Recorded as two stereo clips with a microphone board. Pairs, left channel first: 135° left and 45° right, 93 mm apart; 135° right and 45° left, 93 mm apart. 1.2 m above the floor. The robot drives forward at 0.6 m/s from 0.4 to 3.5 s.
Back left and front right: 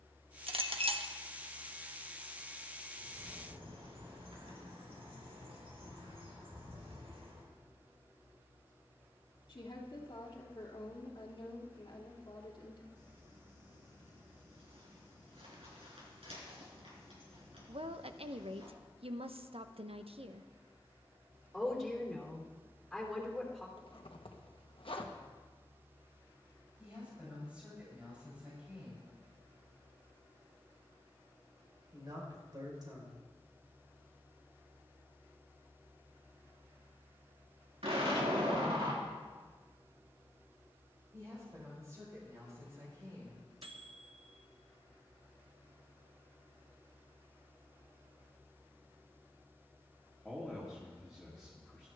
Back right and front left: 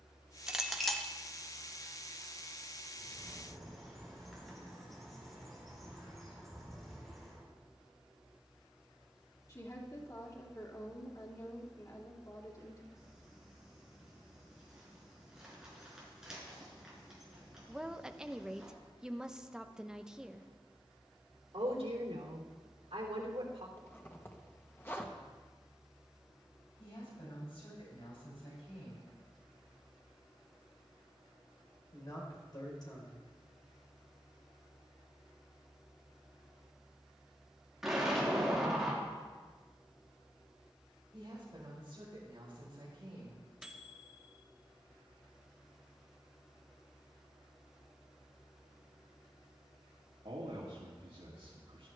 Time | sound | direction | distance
0.5 | a clink | 35° right | 1.0 m
3.0 | a bird | 40° right | 4 m
9.5 | a woman speaking | 170° left | 2.5 m
12.9 | crumpling | 40° right | 5 m
17.7 | a woman speaking | 40° right | 0.8 m
21.5 | a woman speaking | 45° left | 3 m
23.8 | a zipper | 160° left | 1.3 m
26.8 | a woman speaking | 125° right | 7 m
31.9 | a man speaking | 90° right | 4 m
37.8 | an explosion | 40° right | 3 m
41.1 | a woman speaking | 5° left | 4.5 m
43.6 | a microwave | 40° right | 0.9 m
50.2 | a man speaking | 40° left | 2.5 m